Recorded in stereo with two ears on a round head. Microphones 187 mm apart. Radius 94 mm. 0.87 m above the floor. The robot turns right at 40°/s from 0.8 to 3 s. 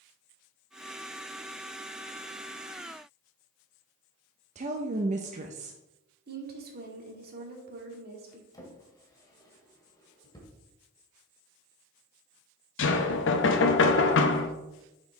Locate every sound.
4.5 s a woman speaking: 35° right (ahead or behind), 0.6 m
6.3 s a woman speaking: 50° right (ahead or behind), 1.7 m
8.5 s a drawer: 20° left (ahead or behind), 1.5 m
12.8 s knocking: 60° left (ahead or behind), 0.7 m